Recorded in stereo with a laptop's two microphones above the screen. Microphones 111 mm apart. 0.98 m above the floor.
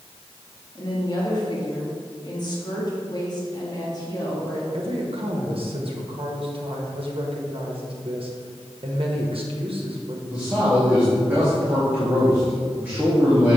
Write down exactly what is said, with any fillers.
And then the other figure, in skirt, waist, and mantilla, or every economist since Ricardo's time has recognized this, and many excuses. But the South is the best part to roast. Shoulder length.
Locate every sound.
0.8 s a woman speaking: 40° left (ahead or behind), 2.0 m
4.7 s a woman speaking: 55° right (ahead or behind), 1.4 m
10.3 s a man speaking: 15° right (ahead or behind), 2 m